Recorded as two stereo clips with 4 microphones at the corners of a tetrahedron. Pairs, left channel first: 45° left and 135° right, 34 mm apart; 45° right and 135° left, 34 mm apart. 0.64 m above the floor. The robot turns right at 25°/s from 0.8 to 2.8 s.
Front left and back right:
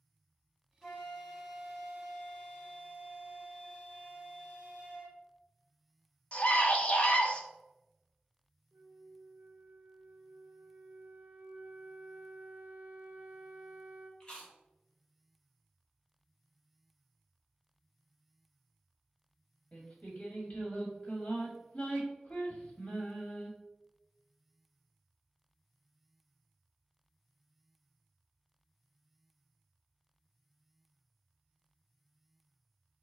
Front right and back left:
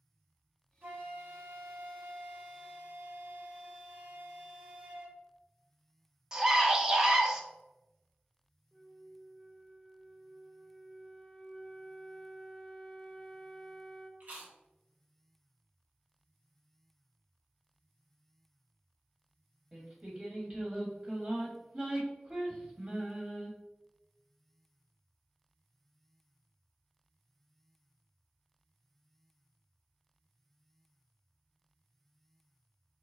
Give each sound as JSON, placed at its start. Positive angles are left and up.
{"t": 0.8, "sound": "a flute", "azimuth_deg": 120, "distance_m": 0.9}
{"t": 6.3, "sound": "a scream", "azimuth_deg": 70, "distance_m": 0.7}
{"t": 8.7, "sound": "a flute", "azimuth_deg": -130, "distance_m": 0.7}
{"t": 14.2, "sound": "chewing", "azimuth_deg": 105, "distance_m": 1.0}
{"t": 19.7, "sound": "singing", "azimuth_deg": 85, "distance_m": 1.4}